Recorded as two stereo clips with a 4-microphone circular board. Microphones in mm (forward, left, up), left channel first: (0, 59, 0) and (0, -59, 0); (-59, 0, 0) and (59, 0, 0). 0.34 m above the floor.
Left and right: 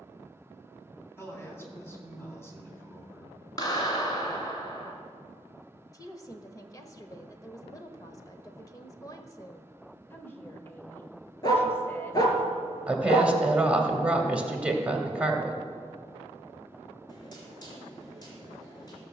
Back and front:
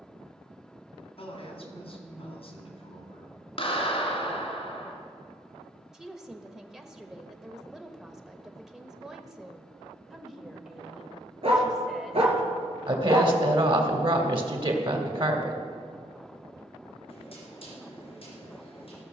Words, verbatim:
Oh, hey, let's put this on my list to go over. You seem to think yesterday that there was little prospect of the king's going soon. Come here, Aileen, she said. I passed that off and brought Mister Dick on the carpet.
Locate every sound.
1.2 s a man speaking: 155° left, 3 m
3.6 s a clap: 145° left, 2 m
5.9 s a woman speaking: 85° left, 1.0 m
10.1 s a woman speaking: 85° left, 1.3 m
11.4 s a dog barking: 35° left, 2 m
12.9 s a woman speaking: 15° right, 1.8 m
17.1 s knocking: 145° left, 4 m